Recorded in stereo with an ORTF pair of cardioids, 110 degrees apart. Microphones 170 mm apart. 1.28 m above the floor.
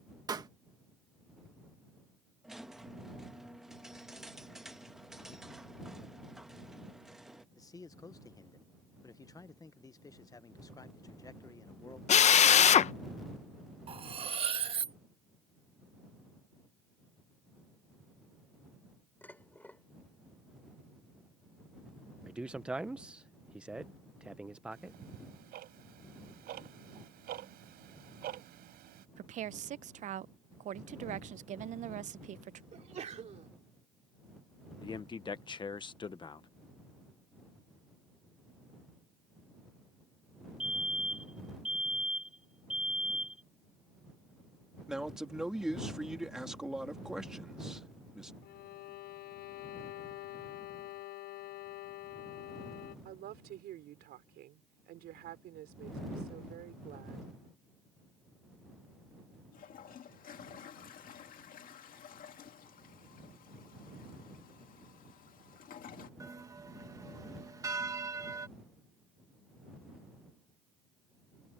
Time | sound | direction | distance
0.3 | a pop | 25° right | ?
2.4 | a squeak | 5° right | ?
7.5 | a man speaking | 20° left | ?
12.1 | a drill | 45° left | ?
13.9 | cutlery clinking | 35° right | ?
19.2 | dishes clattering | 10° left | ?
22.3 | a man speaking | 5° right | ?
24.7 | ticking | 70° right | ?
29.2 | a woman speaking | 45° right | ?
32.7 | a sneeze | 40° right | ?
34.8 | a man speaking | 30° left | ?
40.6 | a fire alarm | 5° right | ?
44.9 | a man speaking | 5° right | ?
48.4 | a violin | 65° left | ?
53.0 | a woman speaking | 70° right | ?
59.5 | a toilet flushing | 55° left | ?
66.2 | a bell | 20° right | ?